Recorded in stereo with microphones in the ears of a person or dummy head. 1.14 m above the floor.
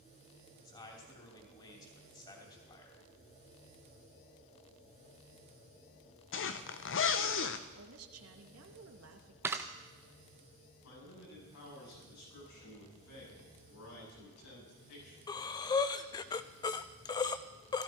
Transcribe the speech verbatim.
His eyes literally blazed with savage fire. I was chatting, now you were laughing. My limited powers of description would fail were I to attempt to picture.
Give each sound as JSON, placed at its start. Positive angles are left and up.
{"t": 0.6, "sound": "a man speaking", "side_deg": 25, "distance_m": 3.0}
{"t": 6.3, "sound": "a zipper", "side_deg": 60, "distance_m": 0.7}
{"t": 7.8, "sound": "a woman speaking", "side_deg": -75, "distance_m": 1.7}
{"t": 9.4, "sound": "a camera shutter", "side_deg": -10, "distance_m": 0.6}
{"t": 10.8, "sound": "a man speaking", "side_deg": 80, "distance_m": 8.0}
{"t": 15.3, "sound": "breathing", "side_deg": 25, "distance_m": 0.5}